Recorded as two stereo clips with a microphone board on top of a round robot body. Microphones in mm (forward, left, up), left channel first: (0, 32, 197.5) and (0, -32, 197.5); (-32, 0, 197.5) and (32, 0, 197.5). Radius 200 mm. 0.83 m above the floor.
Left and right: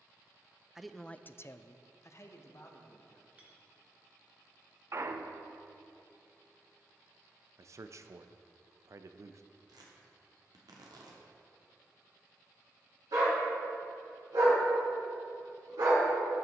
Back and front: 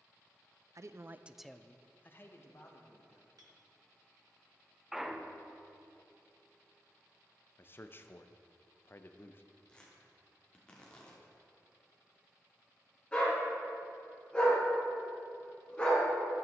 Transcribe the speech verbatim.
I didn't like to tell you. I've hated to bother you about it. I searched for it, pried it loose.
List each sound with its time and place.
0.8 s a man speaking: 5° right, 0.7 m; by 3.3 s 135° left, 1.8 m
3.4 s a clink: 20° right, 1.6 m
4.9 s a clunk: 85° right, 0.8 m
7.6 s a man speaking: 130° right, 0.6 m
9.7 s tearing paper: 105° right, 1.3 m
13.1 s a dog barking: 110° right, 3 m